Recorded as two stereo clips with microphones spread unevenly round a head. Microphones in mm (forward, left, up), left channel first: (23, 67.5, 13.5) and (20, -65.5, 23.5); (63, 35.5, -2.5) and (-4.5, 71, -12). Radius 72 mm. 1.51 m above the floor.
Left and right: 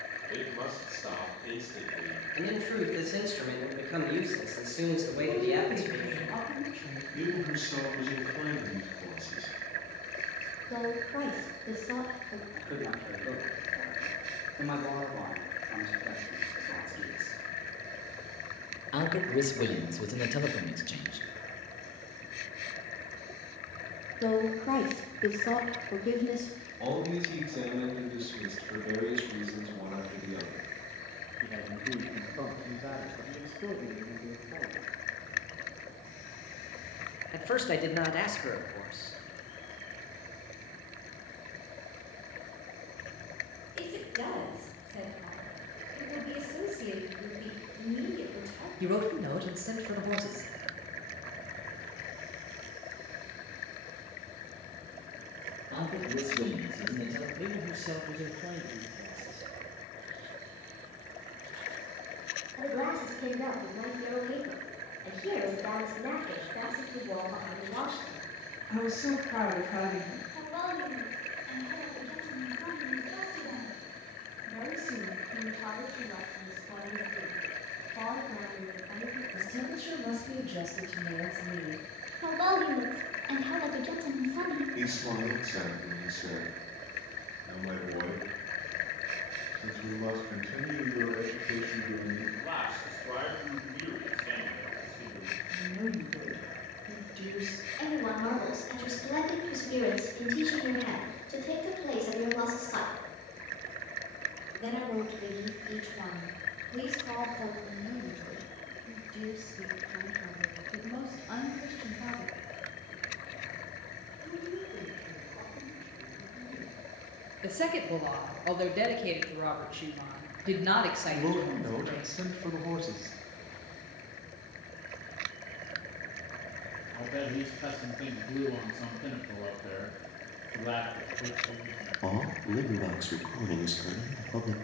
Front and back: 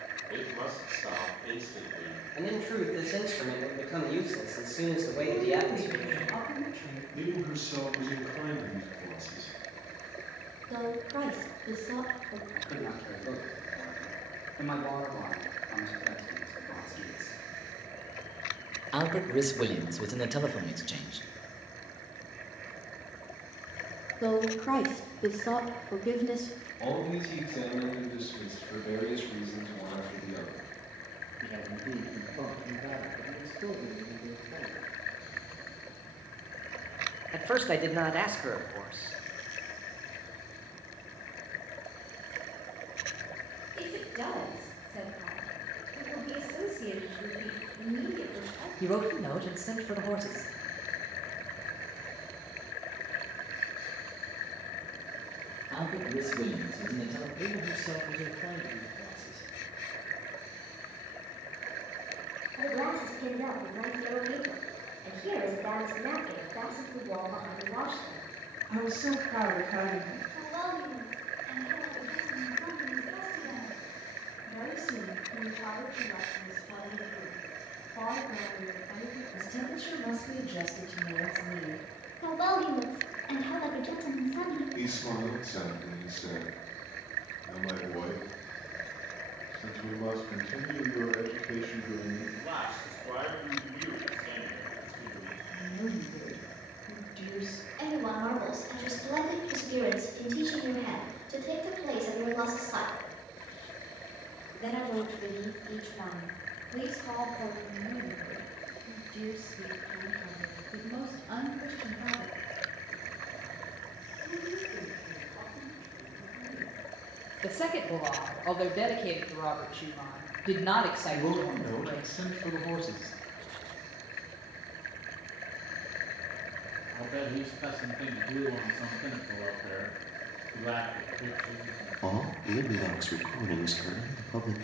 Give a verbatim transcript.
And in truth, this instrument would become useless as soon as the weight of the atmosphere. So Christ besought for could not carry both, however, for my water bottle promised protection for God's needs. Albert Rhys Williams was in a telephone exchange. So Christ besought forgiveness. All these he examined and dismissed for various reasons, one after the other. He had indeed confirmed and doubted, but he was still believing in the authority. At first I did not ask her, of course. If it does, said Carter, it will be associated with the immediate return. He wrote a note and sent for the horses. Albert Rhys Williams was in the telephone. Ada herself was inclined to use glasses. And the glass is pinned up with nice yellow paper. And here is a balanced napkin fastened to the wall behind the washstand. I was so proud of having him. How well he reads, and how well the gentleman in front of him is dressed together. Very soon, he retired to rest in this plenty of food, far grander than anything. His temperature must be adjusted to man's need. How well he looks, and how like a gentleman's son. He smiled sadly and said, "Now, my boy, since we must continue your education during the..." Alas, the squire grew weary of standing there with his finger. I know you would. You dears. Everyone marvels at your splendid perseverance in teaching your hand to take the place of your lost sight. Then I wrote beneath each one, "Please call for..." I know you would. You dear, sweet, kind-hearted, but most unchristian father. Who do you think came up on the train with me? The second Bullock, although dedicated to Robert Schumann, did not excite Wrote a note and sent for the horses. I'll bet he's cussing things blue on some pinnacle up there. He laughed at the pictures and... All LibriVox recordings are in the public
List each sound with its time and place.
0.3 s a man speaking: 165° right, 2 m
2.4 s a man speaking: 100° right, 1.6 m
5.2 s a woman speaking: 15° right, 3 m
7.1 s a man speaking: straight behind, 3.5 m
10.7 s a woman speaking: 165° left, 1.3 m
12.5 s a man speaking: 40° right, 2.5 m
18.9 s a man speaking: 60° left, 0.7 m
24.2 s a woman speaking: 40° left, 0.6 m
26.8 s a man speaking: 40° right, 1.7 m
31.4 s a man speaking: 170° right, 1.2 m
37.3 s a man speaking: 80° left, 0.7 m
43.8 s a woman speaking: 140° right, 1.7 m
48.8 s a man speaking: 95° right, 0.9 m
55.7 s a man speaking: 130° right, 1.3 m
57.4 s a man speaking: 90° right, 0.6 m
62.6 s a woman speaking: 160° right, 2.0 m
68.7 s a woman speaking: 160° left, 1.0 m
70.3 s a woman speaking: 175° right, 3.5 m
74.5 s a woman speaking: straight ahead, 1.9 m
79.3 s a woman speaking: 50° right, 2 m
82.2 s a woman speaking: 40° right, 0.9 m
84.7 s a man speaking: 40° right, 3 m
87.5 s a man speaking: 90° right, 1.6 m
92.3 s a man speaking: 165° right, 2.5 m
95.5 s a woman speaking: 40° right, 1.2 m
97.8 s a woman speaking: 145° left, 2.0 m
104.6 s a woman speaking: 50° right, 2 m
107.6 s a woman speaking: 175° right, 1.2 m
114.2 s a woman speaking: 155° left, 1.9 m
117.4 s a woman speaking: 90° right, 0.7 m
121.1 s a man speaking: 30° right, 0.7 m
126.9 s a man speaking: 145° left, 0.8 m
132.0 s a man speaking: 20° left, 0.6 m